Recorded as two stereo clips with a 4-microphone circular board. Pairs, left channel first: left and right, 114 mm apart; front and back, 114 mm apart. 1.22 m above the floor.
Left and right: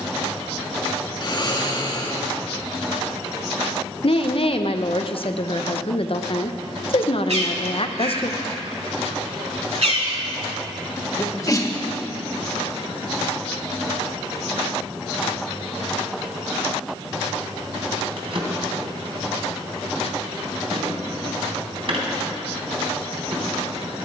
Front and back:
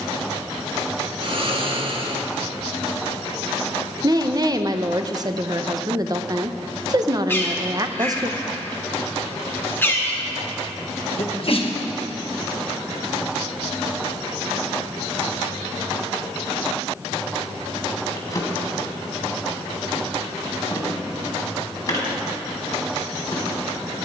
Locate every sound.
1.2 s snoring: 140° left, 1.4 m
4.0 s a woman speaking: 125° left, 0.8 m
7.3 s a bird: 70° right, 1.7 m
11.2 s a sneeze: 30° left, 1.7 m
18.2 s a drawer: 55° right, 3 m